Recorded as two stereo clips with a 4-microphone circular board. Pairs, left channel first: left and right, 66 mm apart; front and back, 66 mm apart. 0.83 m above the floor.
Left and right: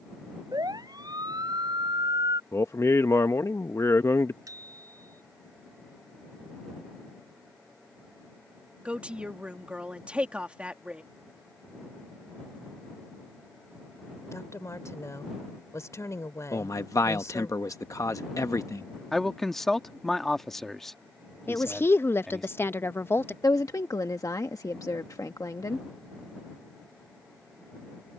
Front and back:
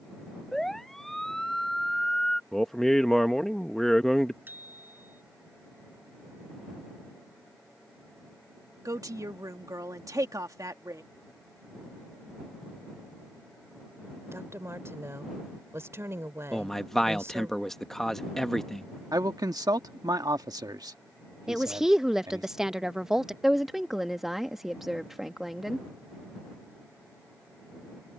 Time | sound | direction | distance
0.5 | a siren | 85° right | ?
2.5 | a man speaking | 80° left | ?
4.5 | a bicycle bell | 120° right | ?
8.8 | a woman speaking | 160° right | ?
14.3 | a woman speaking | 130° left | ?
16.5 | a man speaking | 85° left | ?
19.1 | a man speaking | 175° left | ?
21.5 | a woman speaking | 100° left | ?
23.4 | a woman speaking | 95° left | ?